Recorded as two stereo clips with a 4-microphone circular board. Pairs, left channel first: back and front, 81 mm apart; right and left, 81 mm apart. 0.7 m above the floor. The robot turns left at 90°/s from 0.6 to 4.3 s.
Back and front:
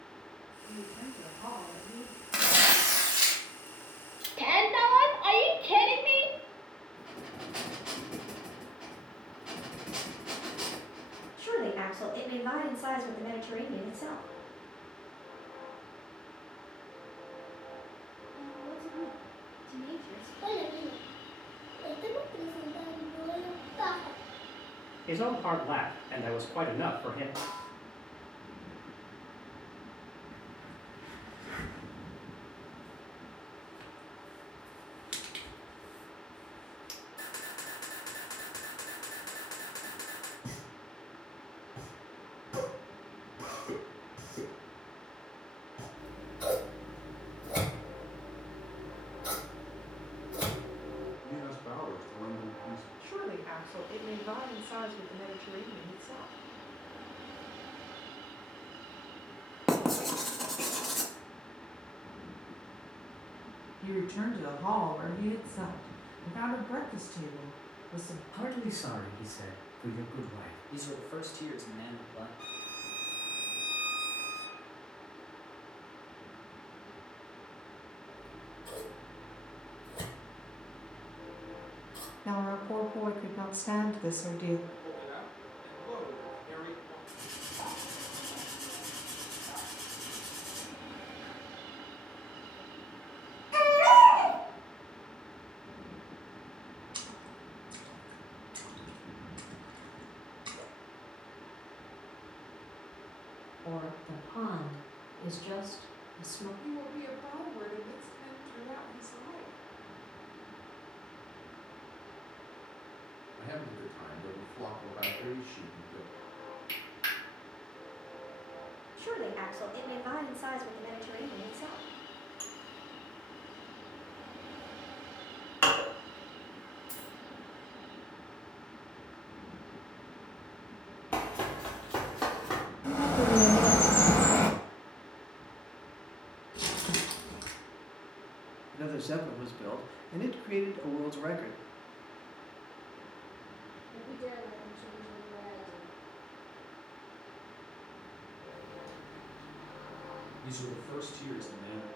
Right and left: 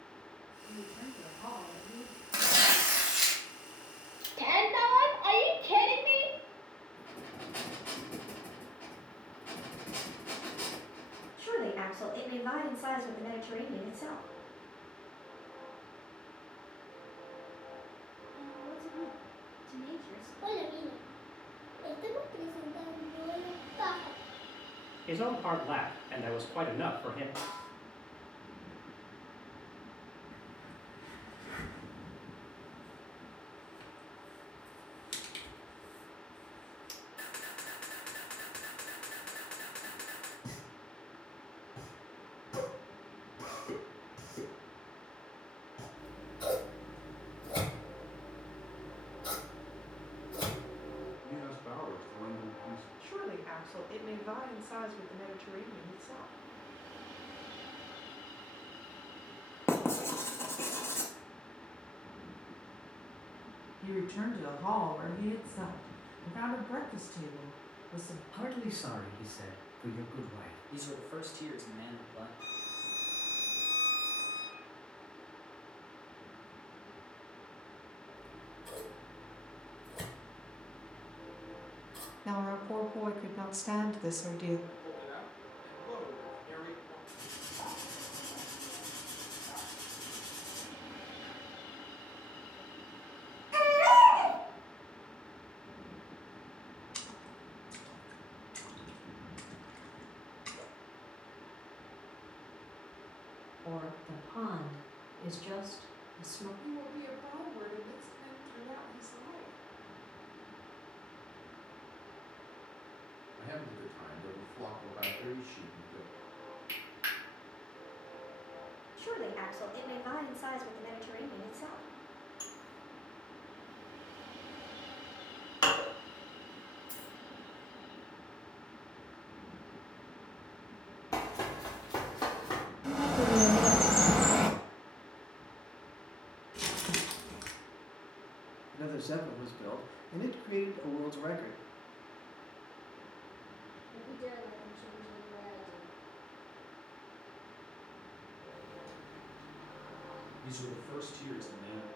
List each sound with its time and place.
0.7 s a woman speaking: 60° left, 1.8 m; by 2.2 s 80° right, 1.8 m
2.3 s tearing paper: 85° left, 0.8 m; by 4.3 s 90° right, 0.8 m
4.4 s a shout: 65° left, 0.6 m
7.0 s breathing: 65° right, 0.9 m
11.4 s a woman speaking: 135° right, 1.1 m
18.3 s a woman speaking: 60° right, 2 m
20.4 s a child speaking: 115° left, 2 m
25.1 s a man speaking: 170° left, 1.1 m
27.4 s a snare drum: 35° right, 0.9 m
30.3 s a crack: 75° right, 0.9 m
37.2 s a camera shutter: 160° right, 0.8 m
40.4 s a pop: 65° right, 1.9 m
46.0 s scissors: 75° right, 2 m
51.2 s a man speaking: 155° right, 0.6 m
53.0 s a woman speaking: 25° left, 0.8 m
59.7 s writing: 95° right, 0.5 m
63.8 s a woman speaking: 130° right, 0.8 m
68.3 s a man speaking: 155° right, 1.1 m
70.7 s a man speaking: 140° left, 1.1 m
72.4 s a violin: 125° right, 1.6 m
78.1 s scissors: 175° left, 1.3 m
82.2 s a woman speaking: straight behind, 0.5 m
84.7 s a man speaking: 110° right, 1.6 m
87.1 s cutlery clinking: 90° right, 1.6 m
93.5 s a baby crying: 140° left, 2.5 m
96.9 s a splash: 10° right, 0.6 m
103.6 s a woman speaking: 165° left, 1.3 m
106.6 s a woman speaking: 105° left, 1.0 m
113.4 s a man speaking: 125° left, 1.5 m
115.0 s cutlery clinking: 140° left, 1.9 m
119.0 s a woman speaking: 50° right, 0.8 m
122.4 s dishes clattering: 115° right, 1.0 m
126.9 s a dropped coin: 95° right, 1.9 m
131.1 s running footsteps: 125° right, 1.1 m; by 132.6 s 95° right, 1.7 m
132.8 s a bird: 165° left, 0.5 m
136.5 s crumpling: straight behind, 0.7 m
138.7 s a man speaking: 85° right, 0.8 m
143.9 s a woman speaking: 115° right, 1.0 m
148.5 s a microwave: 140° left, 0.9 m
150.4 s a man speaking: 150° left, 1.6 m